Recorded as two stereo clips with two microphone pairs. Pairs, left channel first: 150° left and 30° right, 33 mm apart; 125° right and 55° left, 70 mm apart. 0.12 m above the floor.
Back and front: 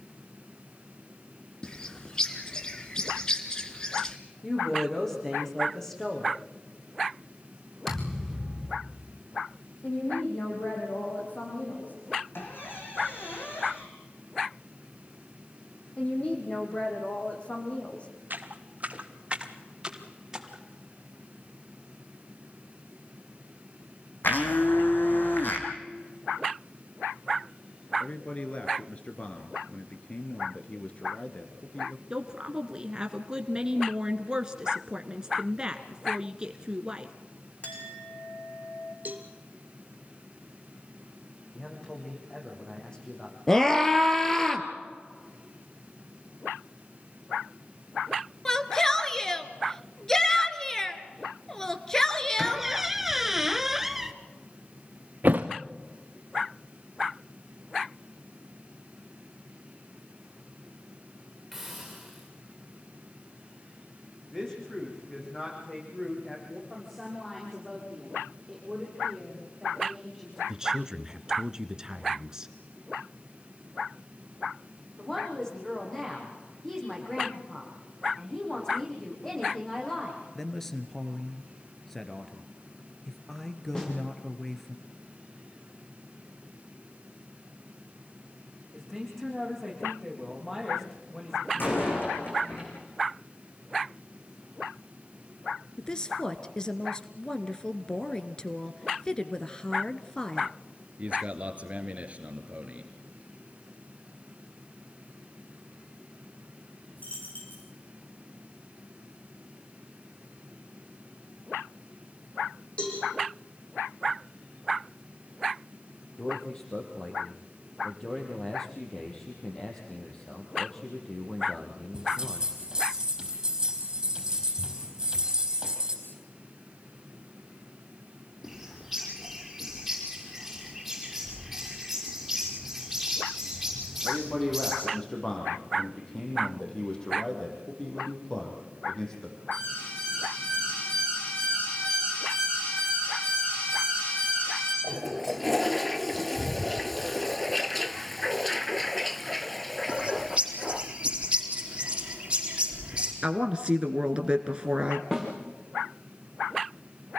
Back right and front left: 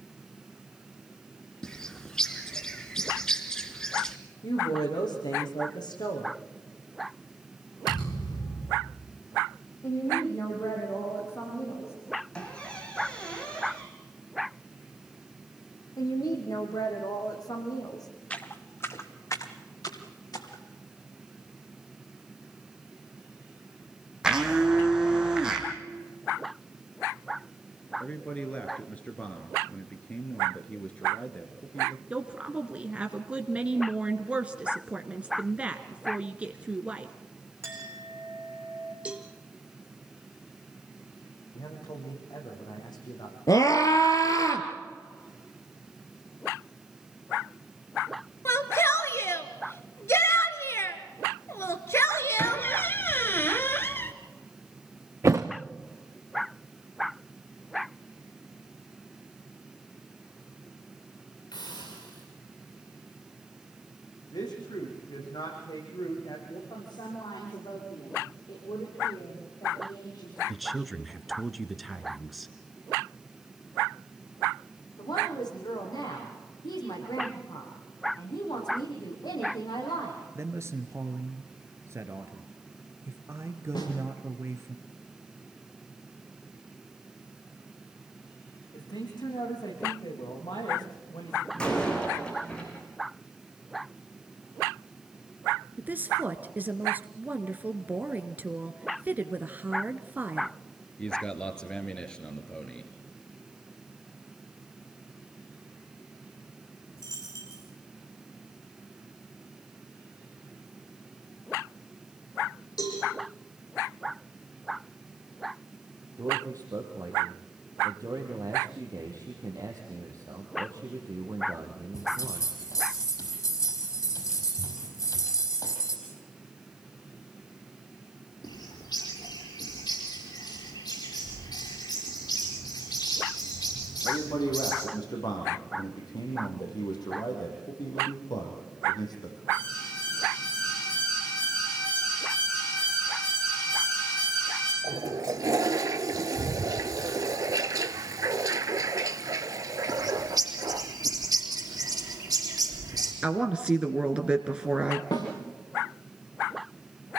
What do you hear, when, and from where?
1.6 s a bird: 165° left, 1.8 m
4.4 s a woman speaking: 125° right, 5.5 m
7.9 s a thud: 130° right, 8.5 m
9.8 s a woman speaking: straight behind, 6 m
12.3 s a squeak: 155° left, 4 m
16.0 s a woman speaking: 155° right, 4.5 m
18.3 s footsteps: 55° right, 1.8 m; by 20.6 s 105° right, 3.5 m
24.2 s a blender: 130° left, 2.5 m
28.0 s a man speaking: 170° left, 1.7 m
32.1 s a woman speaking: 5° left, 1.1 m
37.6 s a clink: 105° left, 4.5 m
39.0 s a cowbell: 15° right, 1.5 m
41.5 s a man speaking: 140° right, 7.5 m
43.5 s a scream: 135° right, 2 m
48.5 s a shout: 140° right, 1.3 m
52.4 s a squeak: 105° right, 0.8 m
55.2 s a thud: 5° left, 1.5 m
61.5 s a hiss: 120° right, 8.5 m
64.3 s a man speaking: 140° right, 7 m
66.7 s a woman speaking: 120° right, 8 m
70.5 s a woman speaking: 35° right, 1.2 m
75.0 s a woman speaking: 135° right, 7.5 m
80.3 s a man speaking: 75° left, 1.7 m
83.8 s a snare drum: 140° right, 9.5 m
88.7 s a man speaking: 125° right, 8.5 m
91.5 s a door slam: 155° left, 5.5 m
95.8 s a woman speaking: 100° left, 1.3 m
101.0 s a man speaking: 55° right, 1.8 m
107.0 s a dropped coin: 170° right, 7 m
112.8 s a cowbell: 150° right, 7 m
116.2 s a man speaking: 90° left, 3 m
121.9 s a bell: 95° right, 5 m
128.4 s a bird: 115° right, 6 m
134.1 s a man speaking: 140° right, 4.5 m
139.5 s an alarm: 165° left, 10 m
144.8 s a toilet flushing: 65° left, 0.5 m
149.9 s a bird: 25° left, 4 m
153.2 s a woman speaking: 5° right, 1.4 m
155.1 s a snare drum: 130° right, 6.5 m